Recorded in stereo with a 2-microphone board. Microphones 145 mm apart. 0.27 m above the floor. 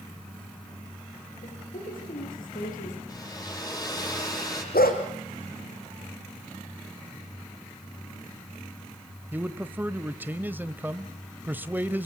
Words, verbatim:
He would prefer to retain his income, persuade his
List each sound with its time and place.
1.4 s a woman speaking: 60° left (ahead or behind), 9.5 m
3.1 s a hair dryer: 25° left (ahead or behind), 7 m
4.7 s a dog barking: 80° left, 4 m
9.3 s a man speaking: 10° right (ahead or behind), 0.9 m